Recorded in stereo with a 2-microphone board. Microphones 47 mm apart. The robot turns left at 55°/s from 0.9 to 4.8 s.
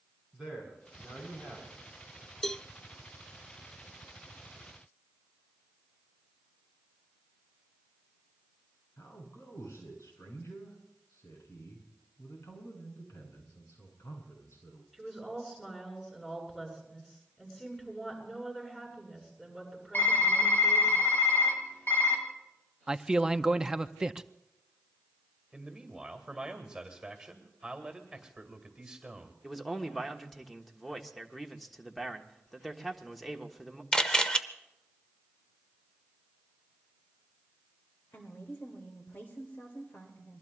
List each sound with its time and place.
0.3 s a man speaking: 20° right, 8 m; by 1.8 s 70° right, 8 m
2.4 s a cowbell: 10° left (ahead or behind), 0.5 m; by 2.7 s 25° left (ahead or behind), 0.5 m
9.0 s a man speaking: 85° left, 9.5 m
14.9 s a woman speaking: 10° left (ahead or behind), 8 m
19.9 s typing on a keyboard: 45° left (ahead or behind), 4 m
22.9 s a man speaking: 15° right (ahead or behind), 0.5 m
25.5 s a man speaking: 20° right (ahead or behind), 2.5 m
29.4 s a man speaking: centre (ahead or behind), 1.3 m
33.9 s a camera shutter: 20° left (ahead or behind), 0.9 m
38.1 s a woman speaking: 45° left (ahead or behind), 2.5 m